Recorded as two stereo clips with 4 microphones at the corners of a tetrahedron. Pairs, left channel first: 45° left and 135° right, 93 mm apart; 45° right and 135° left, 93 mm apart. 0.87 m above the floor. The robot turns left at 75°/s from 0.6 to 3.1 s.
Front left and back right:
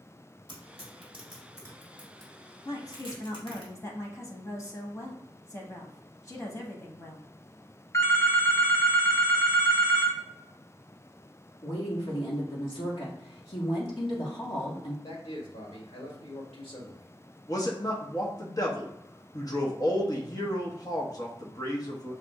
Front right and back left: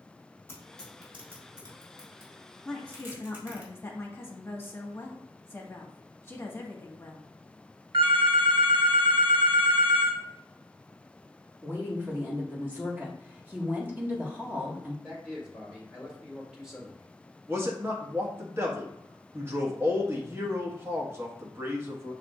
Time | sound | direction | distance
0.5 | tearing paper | 110° right | 1.8 m
2.6 | a woman speaking | 35° left | 1.1 m
7.9 | a phone ringing | 100° left | 0.9 m
11.6 | a woman speaking | 70° left | 1.7 m
15.0 | a man speaking | 50° left | 2 m
17.5 | a man speaking | 80° left | 1.1 m